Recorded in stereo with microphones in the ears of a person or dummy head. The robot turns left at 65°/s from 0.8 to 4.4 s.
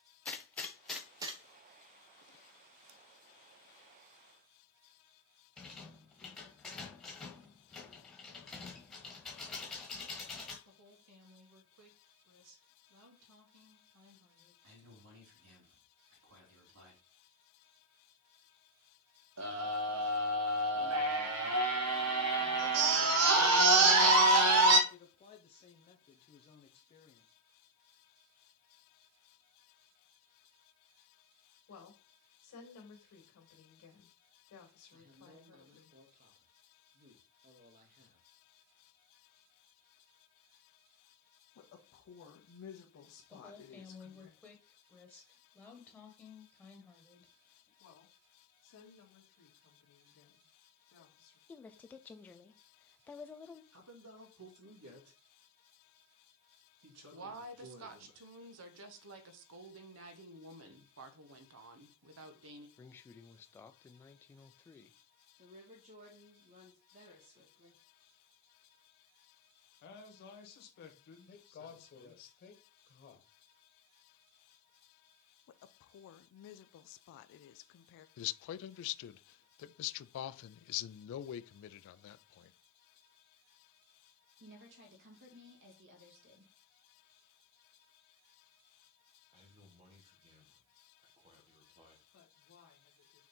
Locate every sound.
0.2 s a gunshot: 10° left (ahead or behind), 0.9 m; by 2.9 s 50° right (ahead or behind), 0.9 m
5.6 s a rattle: centre (ahead or behind), 1.5 m
10.7 s a woman speaking: 80° right, 2.5 m
14.6 s a man speaking: 75° right (ahead or behind), 3.5 m
19.4 s a scream: 80° right, 1.7 m
24.9 s a man speaking: 25° left (ahead or behind), 0.9 m
31.7 s a woman speaking: 80° left, 2.5 m
34.9 s a man speaking: 40° right (ahead or behind), 1.5 m
41.5 s a woman speaking: 65° left (ahead or behind), 1.5 m
43.3 s a woman speaking: centre (ahead or behind), 1.4 m
47.8 s a woman speaking: 70° left (ahead or behind), 2 m
51.5 s a woman speaking: 10° left (ahead or behind), 0.6 m
53.7 s a man speaking: 85° right, 3 m
57.1 s a woman speaking: 70° right (ahead or behind), 1.2 m
62.8 s a man speaking: 15° left (ahead or behind), 0.6 m
65.4 s a woman speaking: 40° right (ahead or behind), 1.8 m
69.8 s a man speaking: 50° left (ahead or behind), 1.6 m
71.3 s a man speaking: 55° left (ahead or behind), 1.3 m
75.5 s a woman speaking: 60° left (ahead or behind), 0.6 m
78.2 s a man speaking: 65° left (ahead or behind), 0.6 m
84.4 s a woman speaking: 60° right (ahead or behind), 2.5 m
89.3 s a man speaking: 30° right (ahead or behind), 1.5 m
92.1 s a woman speaking: 65° left (ahead or behind), 1.8 m